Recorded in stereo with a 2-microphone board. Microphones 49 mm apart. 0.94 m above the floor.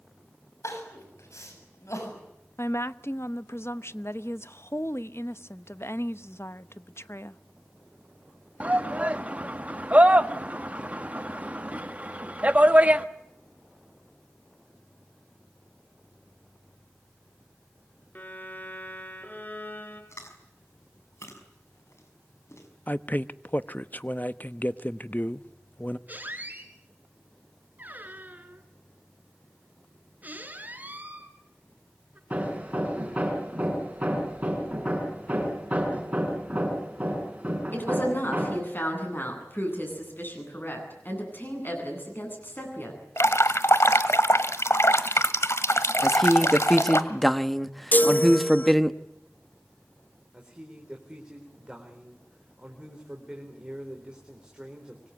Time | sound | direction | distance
0.6 | crying | 75° left (ahead or behind) | 7.5 m
2.6 | a woman speaking | 60° left (ahead or behind) | 0.9 m
8.6 | a shout | 30° right (ahead or behind) | 1.4 m
18.1 | a violin | 40° left (ahead or behind) | 4 m
20.1 | chewing | 70° left (ahead or behind) | 5.5 m
22.9 | a man speaking | 35° left (ahead or behind) | 0.9 m
26.1 | a squeak | 35° right (ahead or behind) | 3 m
32.3 | hammering | 25° right (ahead or behind) | 6 m
37.7 | a woman speaking | 45° left (ahead or behind) | 9.5 m
43.2 | dripping | 65° left (ahead or behind) | 1.5 m
46.0 | a man speaking | 5° left (ahead or behind) | 1.1 m
47.9 | a chime | 35° left (ahead or behind) | 0.6 m
50.3 | a man speaking | 20° right (ahead or behind) | 4 m